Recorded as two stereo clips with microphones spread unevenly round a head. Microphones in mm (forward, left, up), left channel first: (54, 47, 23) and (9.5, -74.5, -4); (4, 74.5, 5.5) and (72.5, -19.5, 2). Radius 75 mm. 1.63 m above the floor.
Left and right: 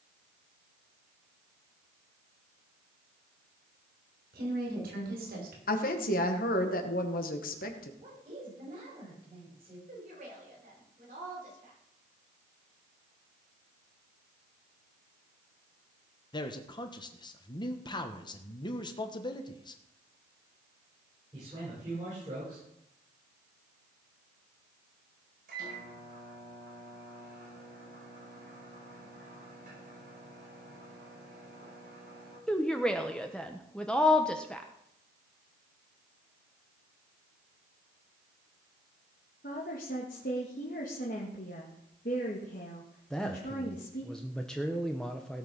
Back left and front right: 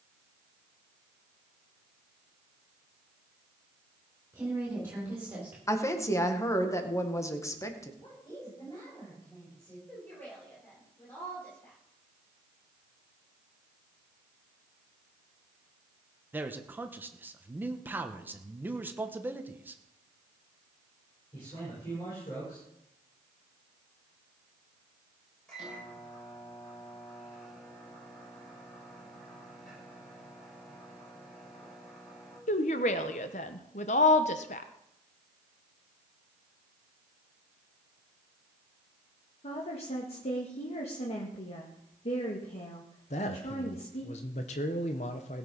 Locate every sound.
4.3 s a woman speaking: 130° right, 6.5 m; by 5.6 s 135° right, 5.5 m
5.7 s a woman speaking: 60° left, 1.9 m
8.0 s a woman speaking: 170° right, 7.5 m
9.9 s a woman speaking: 155° right, 6 m
16.3 s a man speaking: 20° left, 1.2 m
21.3 s a man speaking: 175° right, 9 m
25.5 s a microwave: 150° right, 6 m
32.5 s a woman speaking: 150° left, 0.9 m
39.4 s a woman speaking: 95° left, 1.9 m
43.1 s a man speaking: 150° left, 0.8 m